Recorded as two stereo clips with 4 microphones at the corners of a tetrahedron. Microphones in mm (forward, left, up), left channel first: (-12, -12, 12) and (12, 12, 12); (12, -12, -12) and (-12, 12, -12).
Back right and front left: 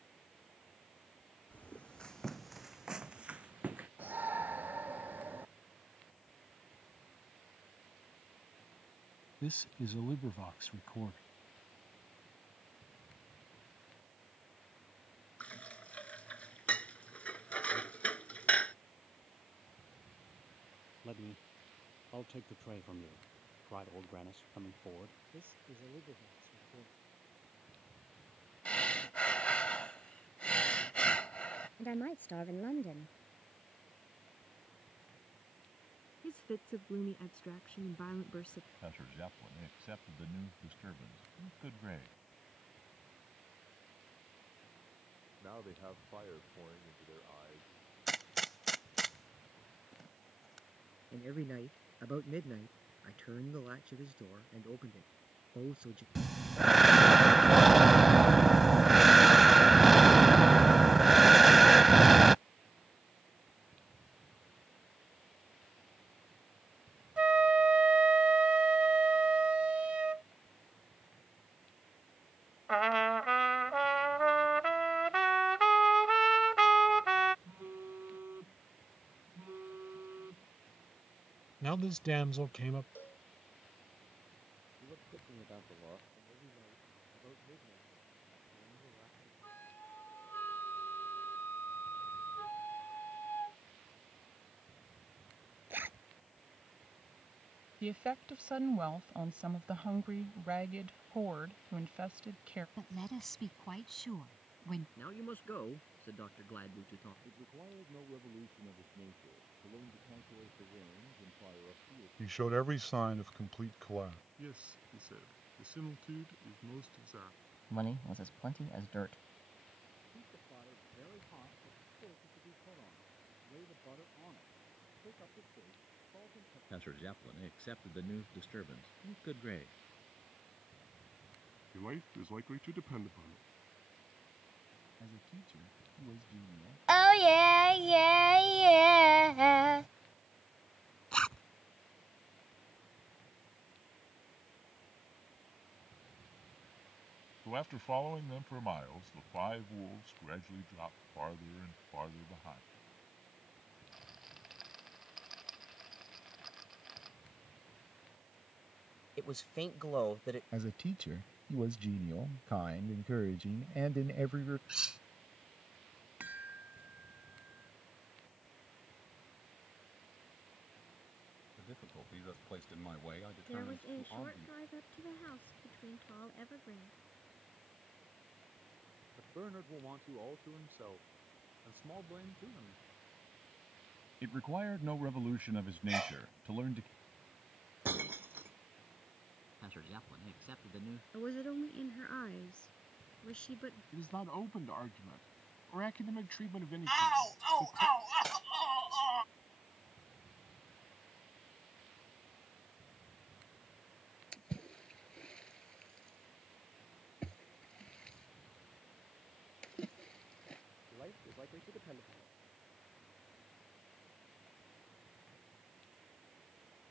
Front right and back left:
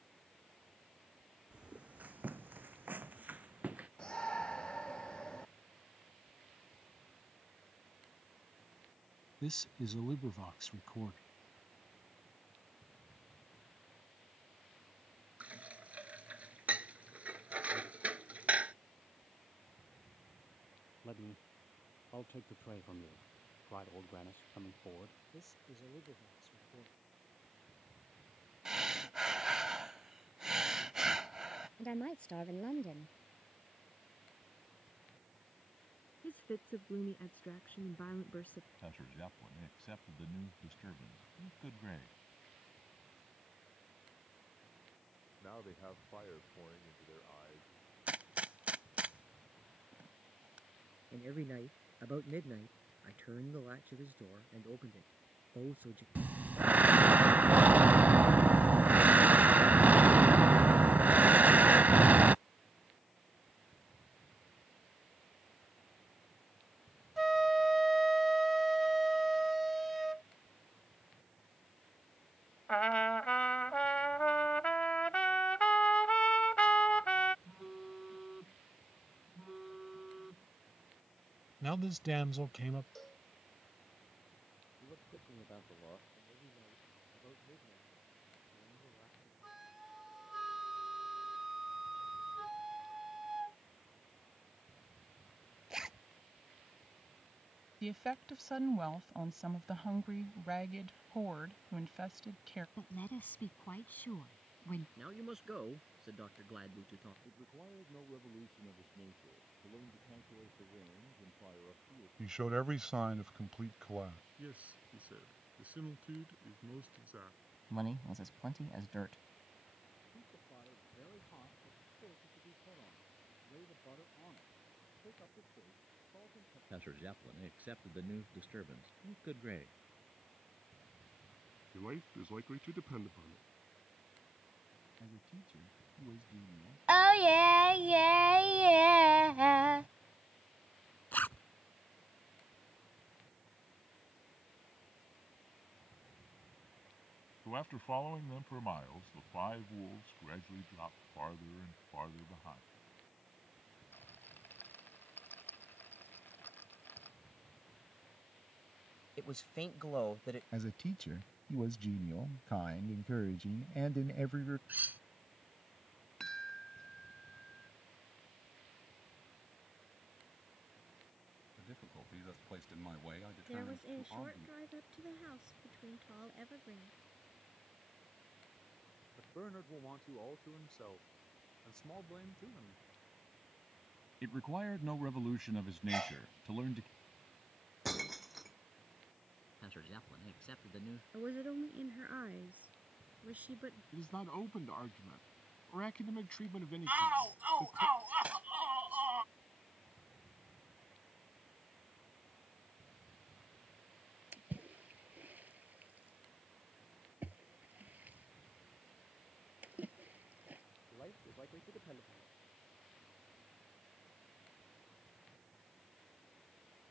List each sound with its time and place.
1.5 s footsteps: 170° right; by 3.9 s 85° left
4.0 s a shout: 15° left
9.4 s a man speaking: 120° right
15.4 s dishes clattering: straight behind
21.0 s a man speaking: 55° right
25.3 s a man speaking: 40° left
28.6 s breathing: 165° right
31.8 s a woman speaking: 100° right
36.2 s a woman speaking: 80° right
38.8 s a man speaking: 20° left
45.4 s a man speaking: 25° left
48.1 s a gunshot: 140° left
51.1 s a man speaking: 105° left
56.1 s breathing: 135° left
67.2 s a flute: 45° left
72.7 s a trumpet: 35° right
77.5 s a phone buzzing: 45° left
81.6 s a man speaking: 160° right
83.0 s a cowbell: 130° right
84.8 s a man speaking: 5° right
86.1 s a man speaking: 35° right
89.4 s a flute: 145° right
95.7 s a zipper: 60° left
97.8 s a woman speaking: 55° left
102.8 s a woman speaking: 55° right
105.0 s a man speaking: 150° right
107.2 s a man speaking: 50° left
112.2 s a man speaking: 145° left
114.4 s a man speaking: 95° left
117.7 s a man speaking: 135° right
120.1 s a man speaking: 65° right
126.7 s a man speaking: 170° left
131.7 s a man speaking: 90° left
135.0 s a man speaking: 95° left
136.9 s singing: 110° left
141.1 s a zipper: 70° right
147.4 s a man speaking: 50° right
153.9 s a rattle: 35° right
159.2 s a man speaking: 70° right
160.5 s a man speaking: 15° left
164.7 s cutlery clinking: 110° left
166.2 s a chime: 25° left
171.6 s a man speaking: 160° right
173.5 s a woman speaking: 160° right
179.2 s a man speaking: 20° left
184.2 s a man speaking: 55° left
185.9 s a sneeze: 5° right
187.8 s breaking glass: 45° left
189.6 s a man speaking: 10° left
191.1 s a woman speaking: 170° left
193.9 s a man speaking: 100° right
196.9 s a shout: 145° left
198.2 s cutlery clinking: 145° left
204.3 s a splash: 165° left
210.9 s a man speaking: 20° right